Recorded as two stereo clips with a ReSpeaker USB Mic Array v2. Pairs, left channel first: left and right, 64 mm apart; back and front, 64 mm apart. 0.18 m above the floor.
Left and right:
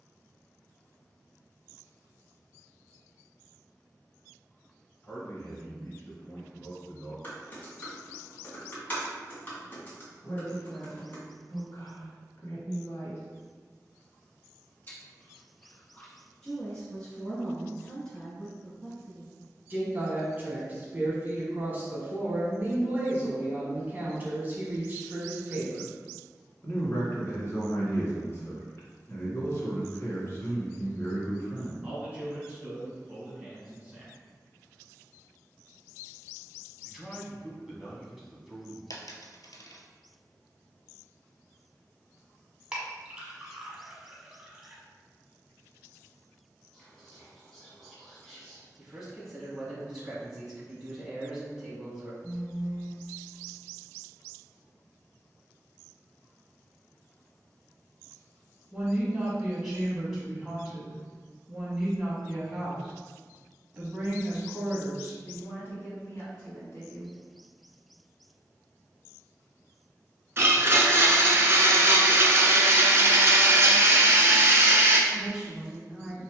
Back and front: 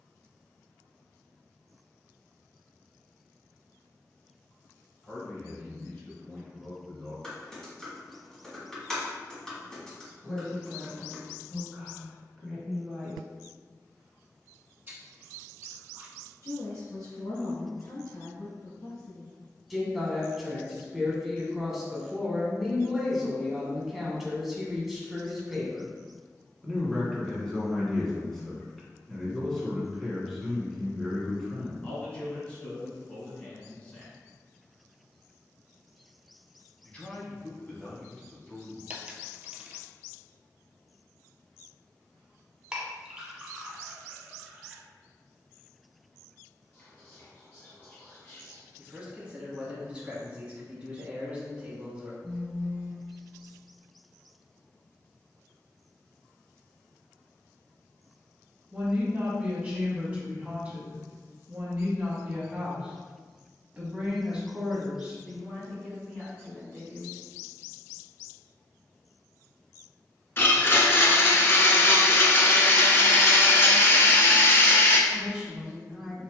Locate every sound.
5.0 s a man speaking: 135° left, 1.8 m
7.2 s typing on a keyboard: 105° left, 1.6 m
10.2 s a woman speaking: 90° left, 1.8 m
14.9 s chewing: 45° left, 1.2 m
16.4 s a woman speaking: 170° left, 2.0 m
19.7 s a woman speaking: 85° right, 1.1 m
26.6 s a man speaking: 100° left, 1.4 m
31.8 s a man speaking: 135° right, 1.7 m
36.9 s a man speaking: 165° right, 1.1 m
38.9 s a dropped coin: 70° left, 0.6 m
42.7 s a clink: 45° right, 0.9 m
46.7 s whispering: 170° left, 1.2 m
48.8 s a man speaking: 20° right, 1.0 m
52.2 s a phone buzzing: 110° left, 1.2 m
58.7 s a woman speaking: 20° right, 1.0 m
65.2 s a woman speaking: 125° left, 1.7 m
70.4 s a blender: 135° right, 0.6 m
75.1 s a woman speaking: 35° right, 1.3 m